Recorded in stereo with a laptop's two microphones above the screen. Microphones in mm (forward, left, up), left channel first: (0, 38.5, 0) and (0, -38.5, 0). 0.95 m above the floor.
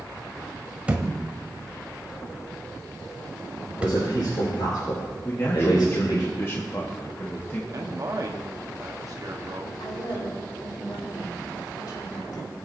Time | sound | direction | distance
0.9 | a thud | 20° right (ahead or behind) | 0.9 m
3.7 | a man speaking | 75° left (ahead or behind) | 4.5 m
5.2 | a man speaking | 35° left (ahead or behind) | 1.4 m
7.7 | a man speaking | 50° right (ahead or behind) | 1.4 m
9.8 | a woman speaking | 80° left | 4.5 m